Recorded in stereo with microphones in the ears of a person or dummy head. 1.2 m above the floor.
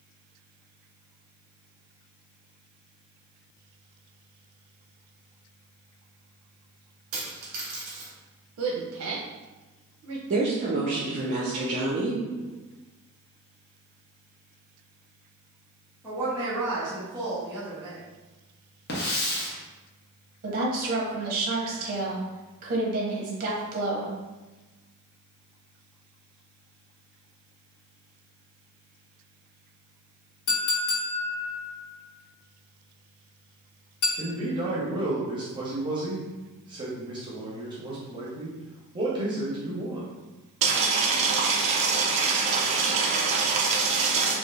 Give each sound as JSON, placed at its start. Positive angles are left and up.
{"t": 7.1, "sound": "a dropped coin", "side_deg": -55, "distance_m": 1.5}
{"t": 8.6, "sound": "a woman speaking", "side_deg": -80, "distance_m": 0.7}
{"t": 10.3, "sound": "a woman speaking", "side_deg": -40, "distance_m": 0.7}
{"t": 16.0, "sound": "a woman speaking", "side_deg": -10, "distance_m": 1.5}
{"t": 18.9, "sound": "a hiss", "side_deg": 50, "distance_m": 0.9}
{"t": 20.4, "sound": "a woman speaking", "side_deg": -55, "distance_m": 1.2}
{"t": 30.5, "sound": "a clink", "side_deg": 55, "distance_m": 0.8}
{"t": 34.2, "sound": "a man speaking", "side_deg": -20, "distance_m": 0.7}
{"t": 40.6, "sound": "boiling", "side_deg": -35, "distance_m": 0.5}